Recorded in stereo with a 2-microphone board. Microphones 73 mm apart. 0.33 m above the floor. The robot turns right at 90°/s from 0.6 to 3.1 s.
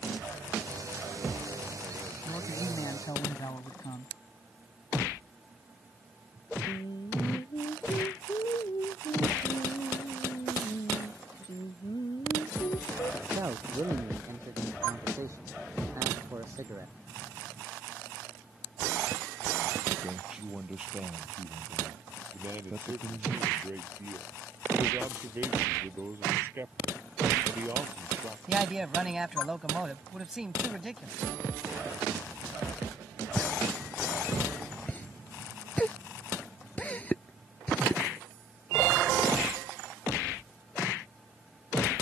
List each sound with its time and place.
2.2 s a man speaking: 20° left; by 4.1 s 95° left
6.7 s singing: 80° left
13.2 s a man speaking: 40° right (ahead or behind)
20.0 s a man speaking: 10° right (ahead or behind)
22.3 s a man speaking: 30° right (ahead or behind)
28.5 s a man speaking: 5° right (ahead or behind)
33.4 s a pop: 20° left (ahead or behind)